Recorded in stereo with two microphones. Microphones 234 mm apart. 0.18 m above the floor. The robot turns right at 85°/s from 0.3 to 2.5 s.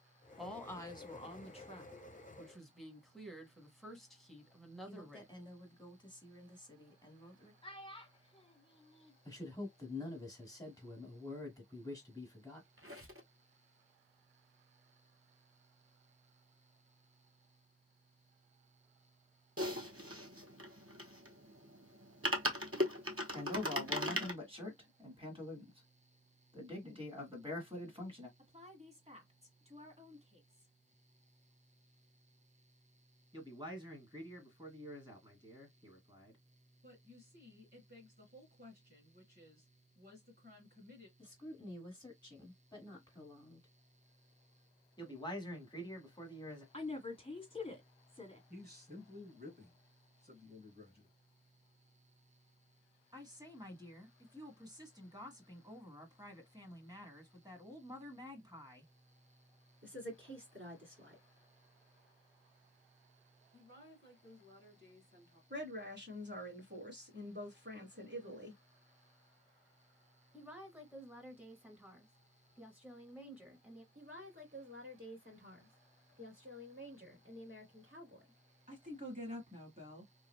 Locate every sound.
0.4 s a woman speaking: centre (ahead or behind), 1.1 m
4.9 s a woman speaking: 20° left (ahead or behind), 1.2 m
7.6 s a child speaking: 25° left (ahead or behind), 0.7 m
9.2 s a man speaking: 15° left (ahead or behind), 1.6 m
12.8 s a squeak: 65° right (ahead or behind), 0.9 m
19.6 s typing on a keyboard: 70° right (ahead or behind), 0.8 m
23.3 s a man speaking: 25° right (ahead or behind), 1.4 m
28.4 s a woman speaking: 30° right (ahead or behind), 1.2 m
33.3 s a man speaking: 20° right (ahead or behind), 1.6 m
36.8 s a woman speaking: 50° right (ahead or behind), 2 m
41.2 s a woman speaking: 20° left (ahead or behind), 1.6 m
45.0 s a man speaking: 20° left (ahead or behind), 1.2 m
46.7 s a woman speaking: 25° left (ahead or behind), 1.7 m
48.5 s a man speaking: 45° right (ahead or behind), 1.8 m
53.1 s a woman speaking: 15° right (ahead or behind), 1.1 m
59.8 s a woman speaking: 60° right (ahead or behind), 1.8 m
63.5 s a woman speaking: 50° right (ahead or behind), 2 m
65.5 s a woman speaking: 50° right (ahead or behind), 1.9 m
70.3 s a woman speaking: 5° right (ahead or behind), 1.2 m
74.0 s a woman speaking: 55° right (ahead or behind), 2.5 m
78.7 s a woman speaking: 35° right (ahead or behind), 1.2 m